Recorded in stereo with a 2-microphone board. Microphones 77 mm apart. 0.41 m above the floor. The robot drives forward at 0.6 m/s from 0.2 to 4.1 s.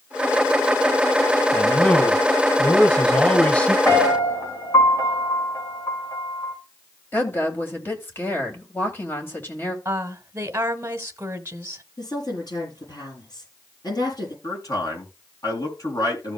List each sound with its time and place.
1.5 s a man speaking: 10° left (ahead or behind), 3 m; by 3.8 s 20° left (ahead or behind), 1.6 m
3.9 s a piano: 40° left (ahead or behind), 4 m
7.1 s a woman speaking: 25° left (ahead or behind), 2.5 m
9.8 s a woman speaking: 30° right (ahead or behind), 1.5 m
12.0 s a woman speaking: 60° left (ahead or behind), 7.5 m
14.4 s a man speaking: 55° left (ahead or behind), 4 m